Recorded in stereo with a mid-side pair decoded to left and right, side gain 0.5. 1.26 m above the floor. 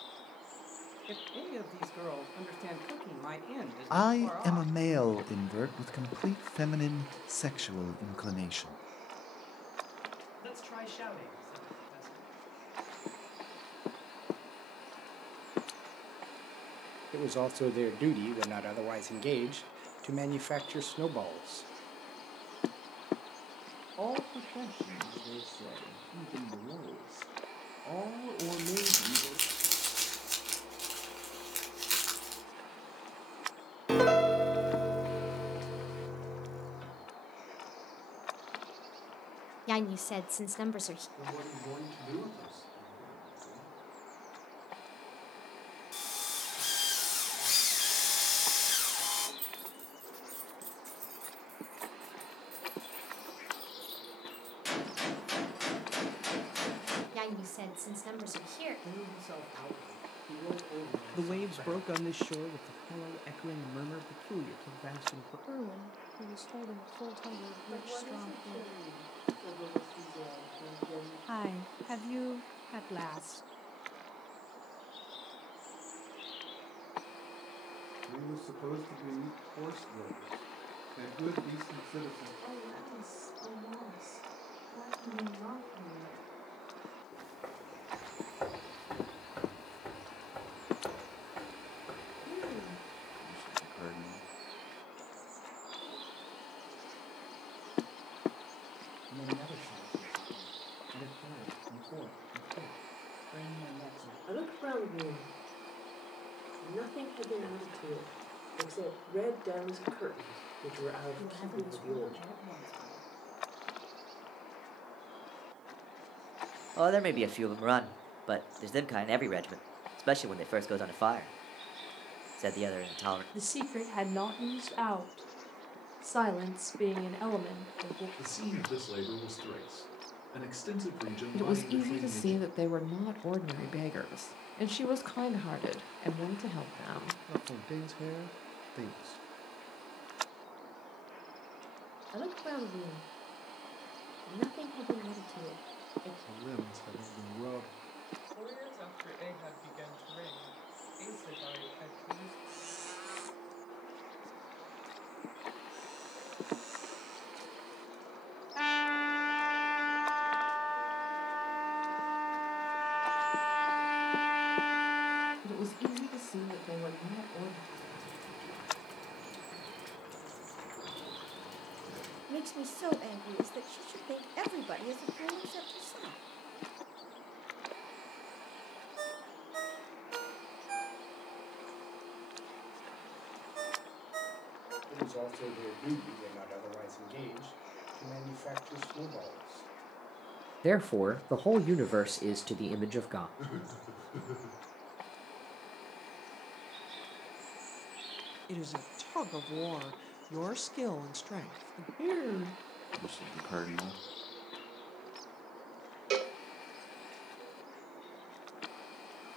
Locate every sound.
1.1 s a man speaking: 10° right, 1.8 m
3.9 s a man speaking: 40° left, 0.6 m
10.4 s a man speaking: 60° left, 2.5 m
17.1 s a man speaking: 60° right, 0.6 m
24.0 s a woman speaking: 25° right, 1.1 m
28.4 s crumpling: 20° right, 2.5 m
33.9 s a piano: 15° right, 1.5 m
39.7 s a woman speaking: 45° left, 0.6 m
41.2 s a man speaking: 35° right, 3 m
45.9 s a drill: 45° left, 3 m
49.4 s keys jangling: 40° right, 3.5 m
54.6 s a gunshot: 10° left, 2.0 m
57.1 s a woman speaking: 70° right, 1.5 m
58.8 s a man speaking: 50° right, 1.9 m
61.1 s a man speaking: 5° left, 0.7 m
65.5 s a woman speaking: 5° left, 1.2 m
67.7 s a woman speaking: 15° right, 3 m
71.3 s a woman speaking: 5° right, 0.5 m
78.1 s a man speaking: 60° right, 1.2 m
82.4 s a woman speaking: 50° right, 3 m
87.1 s footsteps: 5° left, 4 m
92.3 s a man speaking: 45° left, 1.4 m
99.1 s a man speaking: 15° right, 1.5 m
104.3 s a woman speaking: straight ahead, 4 m
111.2 s a woman speaking: 50° left, 1.9 m
116.8 s a man speaking: 55° right, 0.6 m
123.3 s a woman speaking: 5° right, 1.6 m
128.2 s a man speaking: 30° left, 3 m
131.3 s a woman speaking: 50° left, 1.0 m
137.3 s a man speaking: 55° right, 0.7 m
142.1 s a woman speaking: 15° right, 1.6 m
146.3 s a man speaking: 35° right, 0.9 m
148.3 s a woman speaking: 5° right, 4.5 m
152.5 s a squeak: 55° right, 1.0 m
158.6 s a trumpet: straight ahead, 5 m
165.4 s a woman speaking: 45° left, 2.0 m
167.7 s boiling: 5° left, 4.5 m
172.3 s a woman speaking: 65° right, 0.7 m
179.0 s a ringtone: 65° right, 0.8 m
184.9 s a man speaking: 5° right, 4 m
190.6 s a man speaking: 20° right, 0.5 m
193.4 s laughter: 45° left, 3 m
198.5 s a woman speaking: 10° left, 0.6 m
202.0 s a man speaking: 15° right, 1.0 m
206.1 s a cowbell: 60° right, 0.6 m